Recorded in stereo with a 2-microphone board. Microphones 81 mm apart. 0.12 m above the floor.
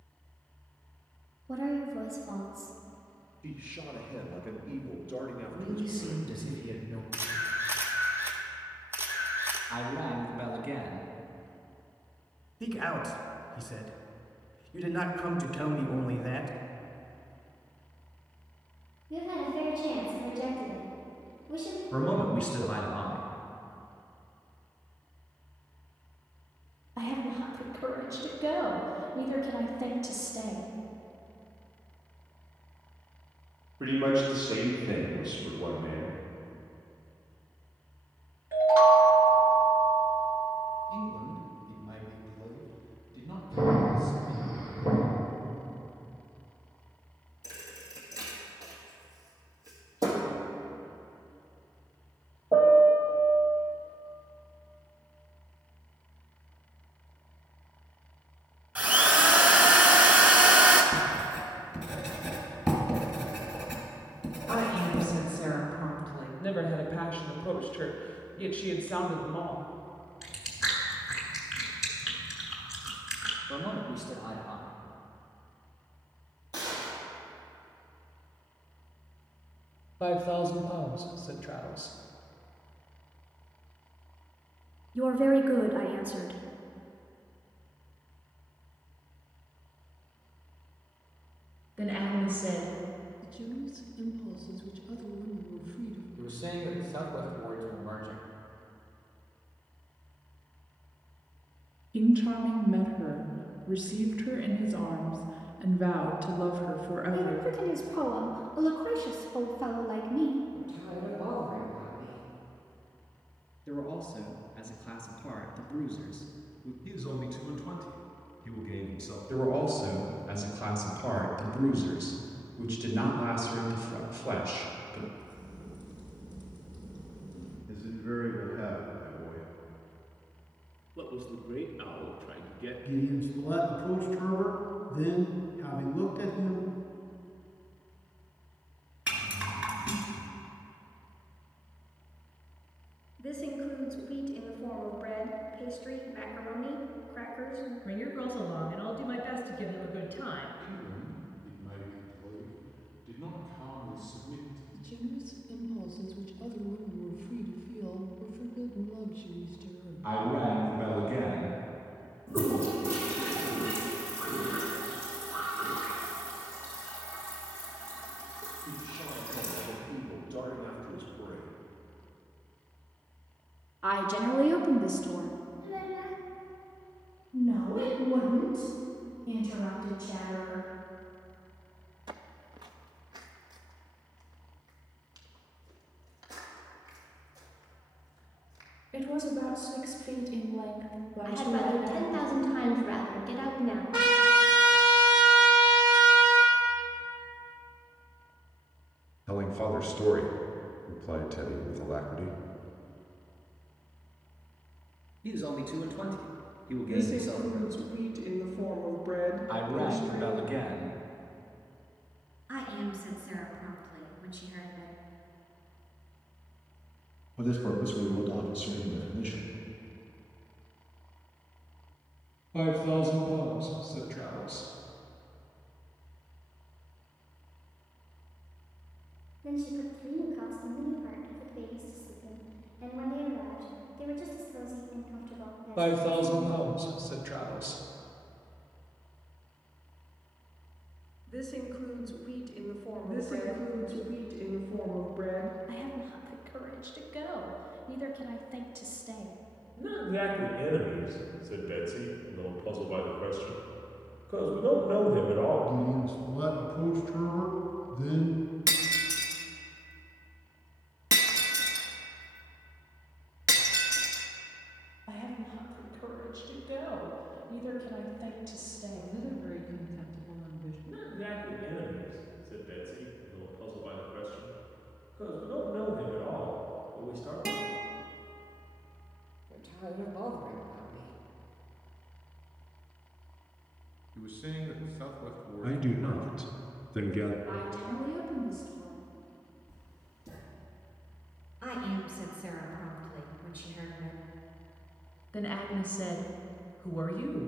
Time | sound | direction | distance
1.5 | a woman speaking | 45° right (ahead or behind) | 2 m
3.4 | a man speaking | 20° right (ahead or behind) | 1.6 m
5.5 | a man speaking | 55° right (ahead or behind) | 2.5 m
7.1 | a camera shutter | 30° right (ahead or behind) | 0.9 m
9.7 | a man speaking | 30° right (ahead or behind) | 1.4 m
12.6 | a man speaking | centre (ahead or behind) | 1.0 m
19.1 | a woman speaking | 60° right (ahead or behind) | 3.5 m
21.9 | a man speaking | 10° left (ahead or behind) | 1.5 m
27.0 | a woman speaking | 40° right (ahead or behind) | 2.5 m
33.8 | a man speaking | 60° right (ahead or behind) | 2 m
38.5 | a chime | 30° right (ahead or behind) | 0.7 m
40.9 | a man speaking | 55° right (ahead or behind) | 3 m
43.5 | a crack | 60° right (ahead or behind) | 3 m
47.4 | a thud | 50° right (ahead or behind) | 2 m
52.5 | a piano | 55° right (ahead or behind) | 3 m
58.8 | a drill | 15° right (ahead or behind) | 1.0 m
60.9 | writing | 5° right (ahead or behind) | 2.0 m
64.5 | a woman speaking | 65° right (ahead or behind) | 3 m
66.4 | a woman speaking | 20° left (ahead or behind) | 1.2 m
70.2 | chewing | 5° right (ahead or behind) | 1.7 m
73.5 | a man speaking | 50° right (ahead or behind) | 2.5 m
76.5 | a gunshot | 55° right (ahead or behind) | 2.5 m
80.0 | a man speaking | 15° left (ahead or behind) | 1.1 m
85.0 | a woman speaking | 20° right (ahead or behind) | 1.2 m
91.8 | a woman speaking | 20° right (ahead or behind) | 2.5 m
93.2 | a woman speaking | 15° right (ahead or behind) | 1.3 m
96.2 | a man speaking | 65° right (ahead or behind) | 2.5 m
101.9 | a woman speaking | 20° right (ahead or behind) | 1.3 m
107.1 | a woman speaking | 45° right (ahead or behind) | 1.9 m
110.5 | a man speaking | 60° right (ahead or behind) | 2.5 m
113.7 | a man speaking | 10° left (ahead or behind) | 1.9 m
116.8 | a man speaking | 15° left (ahead or behind) | 1.5 m
119.3 | a man speaking | 30° right (ahead or behind) | 1.9 m
125.2 | a crack | 65° right (ahead or behind) | 1.8 m
127.7 | a man speaking | 35° right (ahead or behind) | 1.5 m
131.0 | a man speaking | 15° right (ahead or behind) | 1.2 m
132.8 | a man speaking | 25° left (ahead or behind) | 1.2 m
139.1 | a rattle | 20° right (ahead or behind) | 1.8 m
143.2 | a woman speaking | 10° left (ahead or behind) | 1.4 m
147.8 | a woman speaking | 25° left (ahead or behind) | 1.3 m
150.6 | a man speaking | 45° right (ahead or behind) | 3 m
154.7 | a woman speaking | 10° right (ahead or behind) | 1.8 m
160.0 | a man speaking | 30° right (ahead or behind) | 1.9 m
162.3 | a toilet flushing | 35° right (ahead or behind) | 3.5 m
168.7 | a man speaking | 65° right (ahead or behind) | 2.5 m
173.8 | a woman speaking | 25° right (ahead or behind) | 1.2 m
175.6 | a child speaking | 55° right (ahead or behind) | 1.4 m
177.3 | a woman speaking | 55° right (ahead or behind) | 2 m
182.1 | footsteps | 80° right | 0.5 m
188.9 | a woman speaking | 40° right (ahead or behind) | 1.6 m
191.2 | a woman speaking | 5° left (ahead or behind) | 1.2 m
193.9 | a trumpet | 80° right | 3 m
199.3 | a man speaking | 10° left (ahead or behind) | 1.3 m
205.2 | a man speaking | 25° right (ahead or behind) | 1.9 m
206.8 | a woman speaking | 40° right (ahead or behind) | 1.8 m
209.5 | a man speaking | 20° right (ahead or behind) | 1.1 m
212.5 | a woman speaking | 25° right (ahead or behind) | 1.9 m
217.4 | a man speaking | 15° right (ahead or behind) | 2.5 m
222.5 | a man speaking | 5° right (ahead or behind) | 2 m
229.4 | a woman speaking | 40° right (ahead or behind) | 1.6 m
235.8 | a man speaking | 30° right (ahead or behind) | 1.4 m
241.3 | a woman speaking | 5° left (ahead or behind) | 1.1 m
243.0 | a woman speaking | 25° right (ahead or behind) | 1.1 m
245.7 | a woman speaking | 35° right (ahead or behind) | 1.5 m
249.8 | a man speaking | 40° right (ahead or behind) | 2.0 m
255.7 | a man speaking | 15° left (ahead or behind) | 1.5 m
258.7 | breaking glass | 45° right (ahead or behind) | 0.9 m
265.1 | a woman speaking | 60° right (ahead or behind) | 3 m
268.9 | a woman speaking | 40° right (ahead or behind) | 2.0 m
270.9 | a man speaking | 25° right (ahead or behind) | 2 m
277.4 | a guitar | 10° right (ahead or behind) | 1.3 m
279.5 | a man speaking | 55° right (ahead or behind) | 2 m
284.1 | a man speaking | 25° right (ahead or behind) | 1.3 m
285.6 | a man speaking | 10° right (ahead or behind) | 1.2 m
287.4 | a woman speaking | 30° right (ahead or behind) | 1.8 m
289.7 | writing | 45° right (ahead or behind) | 3 m
291.6 | a woman speaking | 20° right (ahead or behind) | 2 m
295.3 | a woman speaking | 20° left (ahead or behind) | 1.2 m